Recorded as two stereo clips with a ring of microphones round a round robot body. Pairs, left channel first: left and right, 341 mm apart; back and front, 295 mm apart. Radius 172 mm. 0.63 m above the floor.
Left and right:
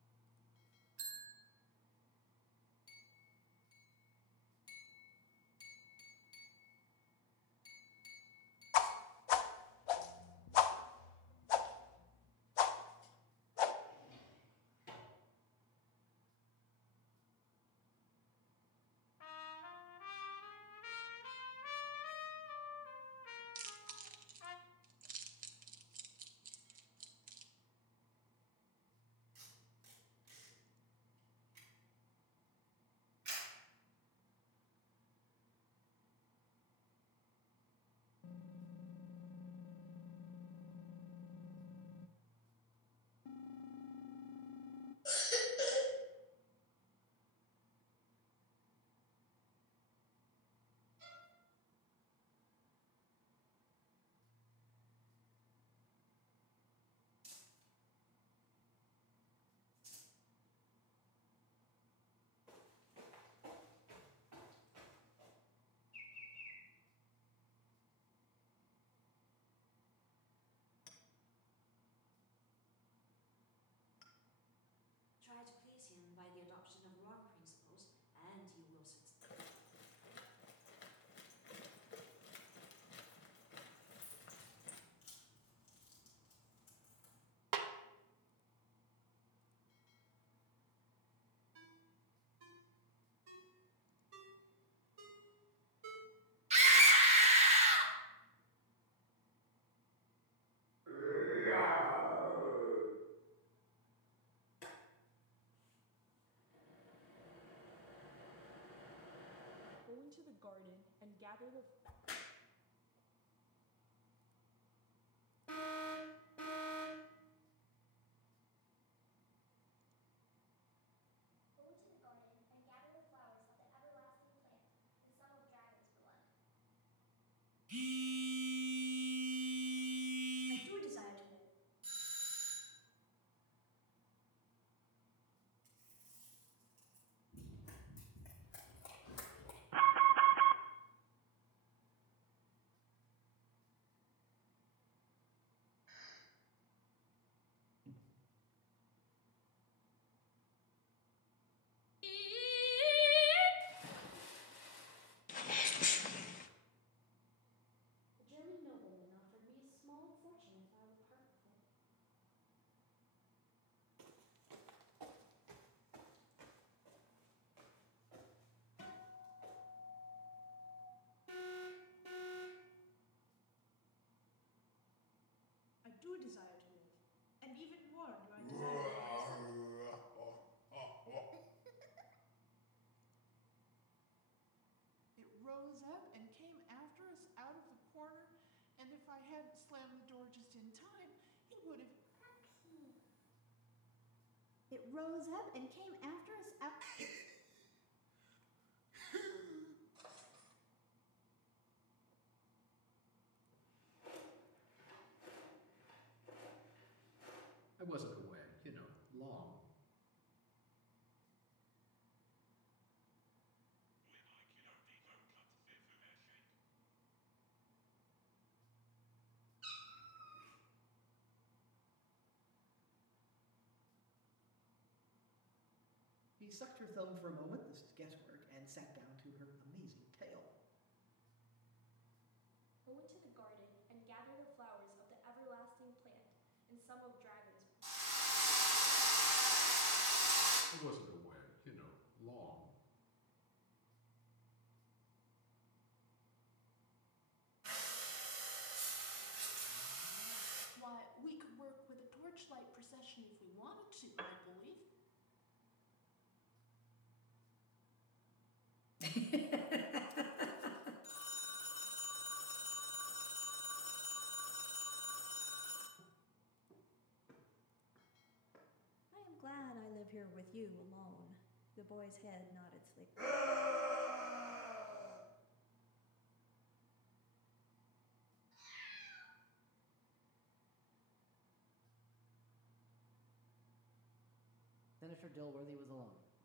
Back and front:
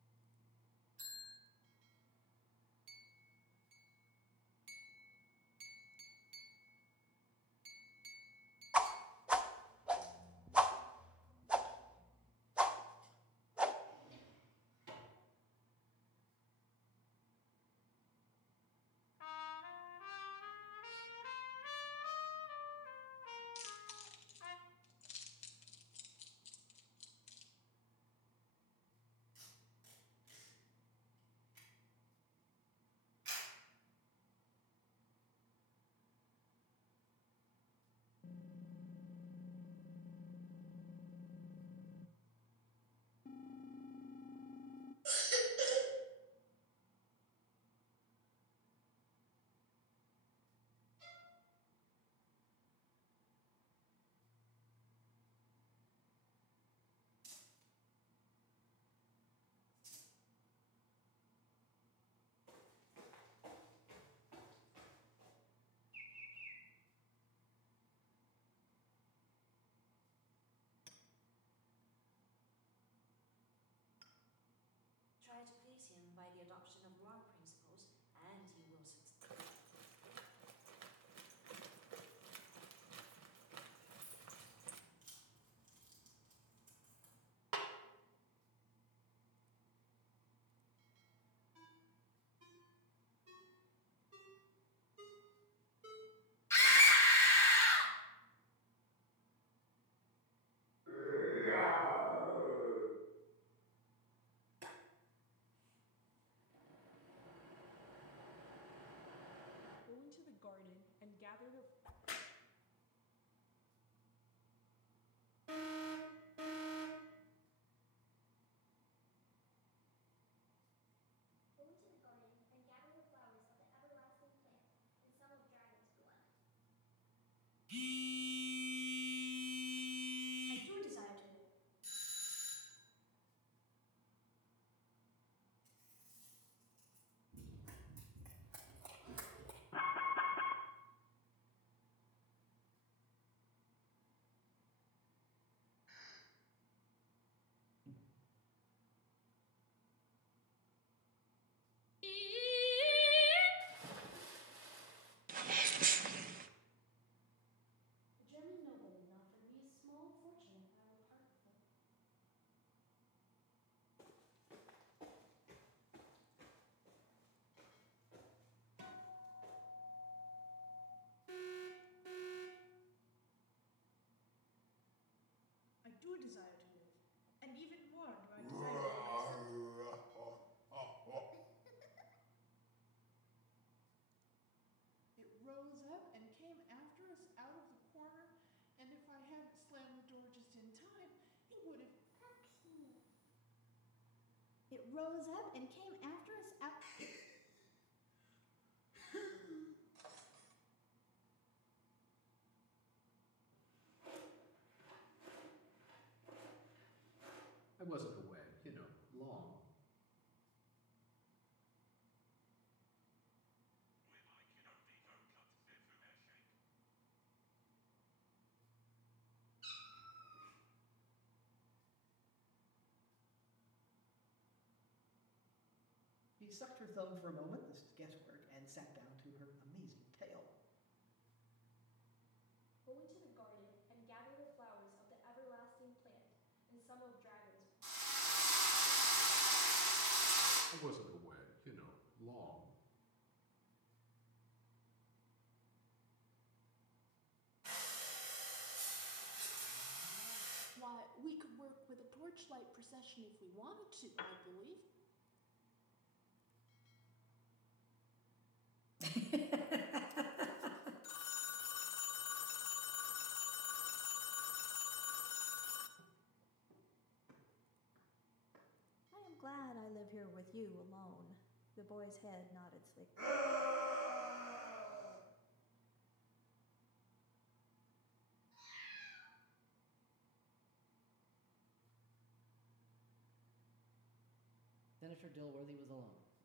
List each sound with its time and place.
1.0 s a bell: 70° right, 1.4 m
2.9 s a clink: 10° left, 1.4 m
8.7 s a whoosh: 85° left, 0.6 m
13.9 s a drawer: 20° left, 3.5 m
19.2 s a trumpet: 140° left, 0.9 m
23.6 s chewing: 135° right, 0.5 m
29.4 s tape being pulled: 45° right, 3.5 m
33.2 s a camera shutter: 30° right, 4 m
38.2 s typing on a keyboard: 115° left, 0.5 m
45.0 s a baby crying: 10° left, 1.7 m
51.0 s a violin: 30° right, 5 m
57.2 s crumpling: 15° right, 2.5 m
62.5 s footsteps: 5° right, 3 m; by 65.3 s 50° right, 5.5 m
65.9 s a bird: 25° left, 2.5 m
70.9 s a clink: 70° left, 1.6 m
75.2 s a woman speaking: 25° left, 2.5 m
79.2 s a rattle: 30° left, 0.7 m
83.8 s keys jangling: 40° left, 3.5 m
87.5 s a snare drum: 55° right, 0.7 m
91.5 s a ringtone: 70° right, 1.8 m
96.5 s a scream: 115° right, 1.1 m
100.9 s a scream: 50° right, 3 m
104.6 s boiling: 40° left, 4.5 m
109.9 s a woman speaking: 155° right, 0.6 m
111.8 s a crack: 145° left, 0.8 m
115.5 s an alarm: 5° left, 3.5 m
121.6 s a woman speaking: 65° right, 5 m
127.7 s a phone buzzing: 20° right, 1.5 m
130.5 s a woman speaking: 35° right, 3 m
131.8 s a doorbell: 35° right, 1.0 m
135.6 s a dropped coin: 60° right, 5 m
137.3 s running footsteps: 15° left, 2.5 m; by 139.6 s 55° left, 1.7 m
139.7 s an alarm: 105° right, 0.5 m
145.9 s a cough: 50° right, 4 m
147.8 s a cupboard door: 50° right, 0.8 m
152.0 s singing: 115° left, 0.6 m
153.6 s a splash: 45° left, 2 m
155.3 s a sneeze: 40° left, 0.6 m
158.2 s a woman speaking: 20° right, 1.5 m
164.0 s footsteps: 105° right, 0.8 m; by 169.6 s 60° right, 4 m
168.8 s a guitar: 40° left, 3 m
171.3 s an alarm: 20° right, 2.5 m
175.8 s a woman speaking: 135° left, 1.2 m
178.4 s laughter: 65° left, 1.1 m
181.3 s a giggle: 140° right, 0.5 m
185.2 s a woman speaking: 60° right, 0.9 m
192.1 s a child speaking: 5° right, 4 m
194.7 s a woman speaking: 155° right, 0.7 m
196.8 s a gasp: 105° right, 0.9 m
199.9 s a drawer: 15° right, 1.1 m
203.5 s a drawer: 25° left, 3.5 m
207.8 s a man speaking: 75° right, 1.2 m
214.0 s whispering: 65° right, 0.6 m
219.6 s a cat meowing: 40° right, 3 m
226.4 s a man speaking: 50° right, 1.2 m
232.9 s a woman speaking: 105° right, 1.2 m
237.8 s a drill: 15° right, 3 m
240.7 s a man speaking: 40° left, 2 m
247.6 s breathing: 35° right, 1.7 m
250.8 s a woman speaking: 75° left, 1.1 m
254.2 s a piano: 175° right, 0.7 m
259.0 s a giggle: 70° left, 1.2 m
261.0 s a phone ringing: 160° left, 0.6 m
266.0 s footsteps: 5° left, 2.5 m; by 269.8 s straight ahead, 4.5 m
269.1 s a woman speaking: 115° left, 0.6 m
273.2 s a shout: straight ahead, 4.5 m
278.5 s a cat meowing: 30° right, 4.5 m
285.0 s a man speaking: 20° right, 0.5 m